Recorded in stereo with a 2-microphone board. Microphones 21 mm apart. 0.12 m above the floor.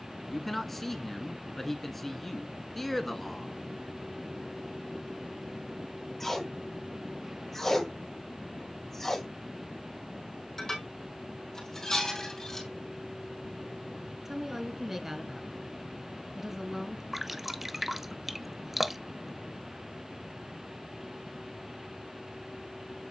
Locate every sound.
0.3 s a man speaking: 5° left (ahead or behind), 1.3 m
6.2 s tape being pulled: 15° left (ahead or behind), 3 m
10.6 s dishes clattering: 25° left (ahead or behind), 2.5 m
14.2 s a woman speaking: 20° right (ahead or behind), 1.2 m
17.1 s dripping: 15° right (ahead or behind), 0.6 m